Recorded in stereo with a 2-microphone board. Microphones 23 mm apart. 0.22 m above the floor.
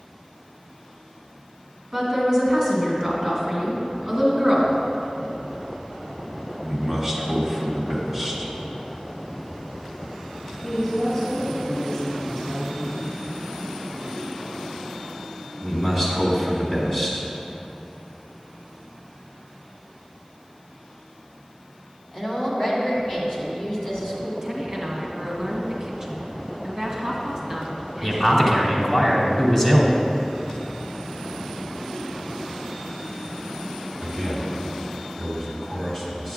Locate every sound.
1.9 s a woman speaking: 25° right (ahead or behind), 2.5 m
6.6 s a man speaking: 15° right (ahead or behind), 1.3 m
10.6 s a woman speaking: 25° left (ahead or behind), 1.6 m
15.6 s a man speaking: 20° left (ahead or behind), 2 m
22.1 s a woman speaking: 35° left (ahead or behind), 1.7 m
24.4 s a woman speaking: 25° right (ahead or behind), 1.9 m
28.0 s a man speaking: 25° left (ahead or behind), 1.1 m
34.0 s a man speaking: 10° left (ahead or behind), 1.8 m